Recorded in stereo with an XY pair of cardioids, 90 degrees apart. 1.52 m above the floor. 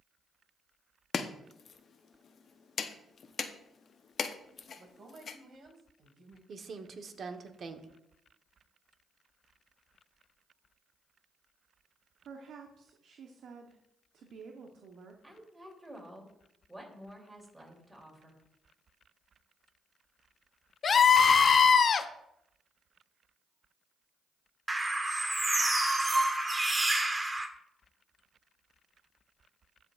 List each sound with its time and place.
1.1 s chopping: 55° left, 0.7 m
4.8 s a woman speaking: 55° right, 2 m
6.5 s a woman speaking: 55° right, 1.0 m
12.2 s a woman speaking: 70° right, 0.9 m
15.2 s a woman speaking: 10° right, 2.5 m
20.8 s a scream: 50° left, 0.9 m
24.7 s a bird: 20° right, 0.9 m